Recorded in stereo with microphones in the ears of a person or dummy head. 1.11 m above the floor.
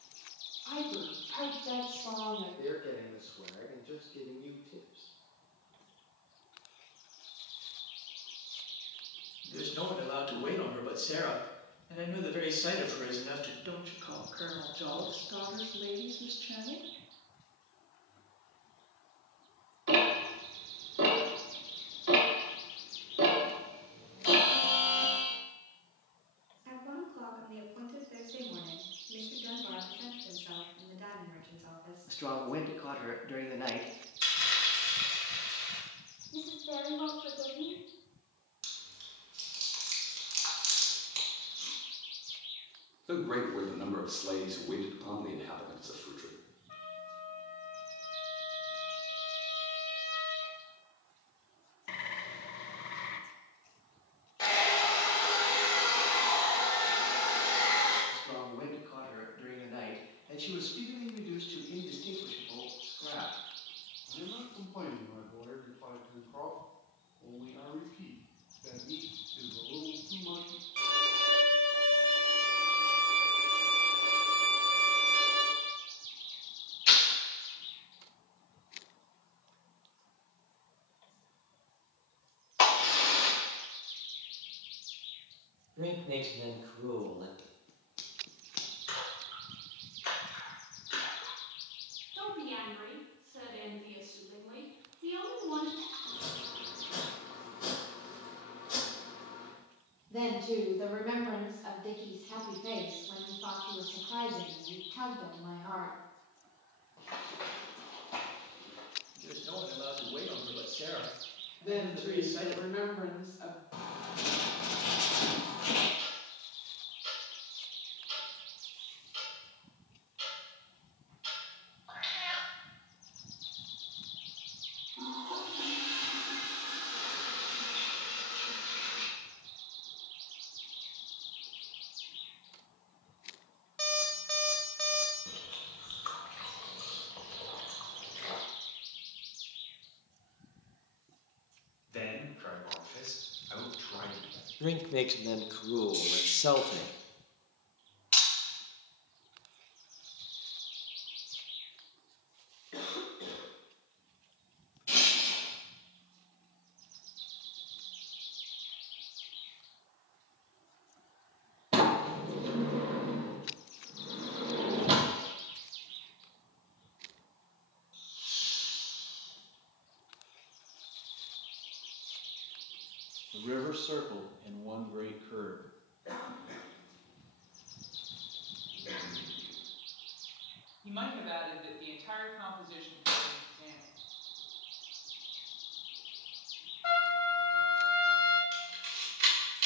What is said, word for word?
Piper, pipe that song. They're getting the swag and just giving you tips. There's no one allowed to wait on her but Sarah, and I know the very sight of her is enough to... Don't you call Colonel Jolliffe's daughters ladies, Miss Channing? At one o'clock on the appointed Thursday morning, Mister Dunbar presented himself in the diamond merchant's office. A strong wind caught her during the night. Missus Barry won't forgive me? So great were the number of slaves who waited upon the inhabitants of Fruitry. A strong wind caught her during the night, and she was speedily reduced to indistinguishable scrap. I am not complaining, my boy, replied Pencroft. Only I repeat, that meat is a little too much. Drink makes men cruel and... Don't be angry, said Anthea soothingly. He only wanted to... Then, too, the remembrance of Dickie's happy face when he thought he was surprising me tugged at my heart. There's no one allowed to wait on her but Sarah. Then, the very sight of the remembrance of... Then, cried Boniface, I will try you. Drink makes men cruel and selfish. The river circled in one great curve. He might have added that the entire composition could be examined.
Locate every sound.
0.7 s a woman speaking: 35° left (ahead or behind), 1.6 m; by 2.5 s 30° left (ahead or behind), 3.5 m
2.6 s a man speaking: 50° left (ahead or behind), 1.1 m
9.4 s a man speaking: 50° left (ahead or behind), 2.5 m
13.7 s a woman speaking: 50° right (ahead or behind), 0.7 m
19.9 s ticking: 65° right (ahead or behind), 1.4 m
24.2 s a buzzer: 60° left (ahead or behind), 1.0 m
26.6 s a woman speaking: 45° right (ahead or behind), 1.7 m
32.1 s a man speaking: 15° left (ahead or behind), 0.7 m
34.2 s a dropped coin: 50° left (ahead or behind), 1.3 m
36.3 s a woman speaking: 85° left, 2 m
38.6 s chewing: 90° right, 1.2 m
43.1 s a man speaking: centre (ahead or behind), 1.7 m
46.7 s a trumpet: 45° left (ahead or behind), 0.8 m
51.9 s a bird: 55° left (ahead or behind), 0.5 m
54.4 s a hair dryer: 25° left (ahead or behind), 1.9 m
58.1 s a man speaking: 80° left, 2.5 m
64.1 s a man speaking: 35° left (ahead or behind), 1.1 m
70.8 s a violin: 45° right (ahead or behind), 0.8 m
76.9 s tearing paper: 55° left (ahead or behind), 1.1 m
82.6 s a crack: 65° left (ahead or behind), 1.5 m
85.8 s a man speaking: 75° right (ahead or behind), 1.6 m
87.4 s scissors: 60° left (ahead or behind), 0.7 m
88.9 s a splash: 85° left, 2 m
92.2 s a woman speaking: 55° right (ahead or behind), 1.1 m
96.0 s chopping: 45° left (ahead or behind), 1.5 m
100.1 s a woman speaking: centre (ahead or behind), 1.3 m
107.0 s running footsteps: 15° left (ahead or behind), 1.5 m; by 108.9 s 25° left (ahead or behind), 3.5 m
109.2 s a man speaking: 10° right (ahead or behind), 1.1 m
111.6 s a woman speaking: 15° left (ahead or behind), 2 m
113.7 s writing: 70° left (ahead or behind), 0.8 m
116.0 s ticking: 30° right (ahead or behind), 2.0 m
121.9 s a cat meowing: centre (ahead or behind), 0.7 m
125.0 s a toilet flushing: 15° right (ahead or behind), 1.1 m
126.9 s a running tap: 70° left (ahead or behind), 1.7 m
133.8 s an alarm clock: 5° left (ahead or behind), 0.7 m
135.3 s chewing: 40° left (ahead or behind), 1.0 m
141.9 s a man speaking: 75° left (ahead or behind), 1.9 m
144.6 s a man speaking: 60° left (ahead or behind), 0.5 m
145.9 s a camera shutter: 10° left (ahead or behind), 2 m
152.7 s a cough: 55° left (ahead or behind), 2 m
154.9 s a rattle: 15° left (ahead or behind), 1.8 m
161.7 s a sliding door: 30° right (ahead or behind), 1.0 m
167.9 s laughter: 55° left (ahead or behind), 1.9 m
173.3 s a man speaking: 30° right (ahead or behind), 0.7 m
176.1 s a cough: 70° left (ahead or behind), 2 m
180.8 s a woman speaking: 25° right (ahead or behind), 0.9 m
183.1 s breaking glass: 55° right (ahead or behind), 0.8 m
186.8 s a trumpet: 75° left (ahead or behind), 1.3 m
188.5 s a camera shutter: 65° right (ahead or behind), 1.4 m